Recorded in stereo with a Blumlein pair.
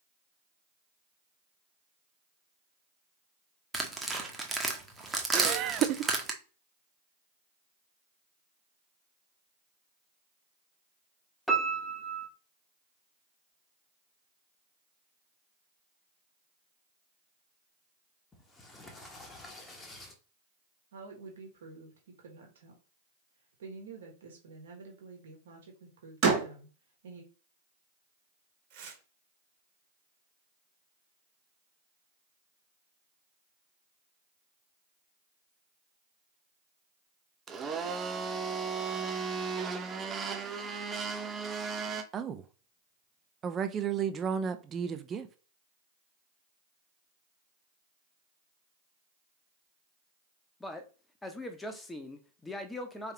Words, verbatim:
How it would be proved, he could not tell. But he knew that this would inevitably be logically proved to him, and he Oh, a regularly drawn-up deed of gift. But, as we have just seen, the ideal cannot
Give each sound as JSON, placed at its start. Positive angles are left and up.
{"t": 3.7, "sound": "tearing paper", "azimuth_deg": -10, "distance_m": 1.0}
{"t": 5.3, "sound": "laughter", "azimuth_deg": -35, "distance_m": 0.5}
{"t": 11.5, "sound": "a piano", "azimuth_deg": 0, "distance_m": 1.0}
{"t": 18.3, "sound": "a sliding door", "azimuth_deg": 15, "distance_m": 1.0}
{"t": 20.9, "sound": "a woman speaking", "azimuth_deg": -65, "distance_m": 1.7}
{"t": 26.2, "sound": "a door slam", "azimuth_deg": -35, "distance_m": 2.0}
{"t": 28.7, "sound": "tearing paper", "azimuth_deg": -40, "distance_m": 1.9}
{"t": 37.5, "sound": "a blender", "azimuth_deg": -20, "distance_m": 0.7}
{"t": 42.1, "sound": "a woman speaking", "azimuth_deg": -25, "distance_m": 0.6}
{"t": 50.6, "sound": "a man speaking", "azimuth_deg": 10, "distance_m": 0.9}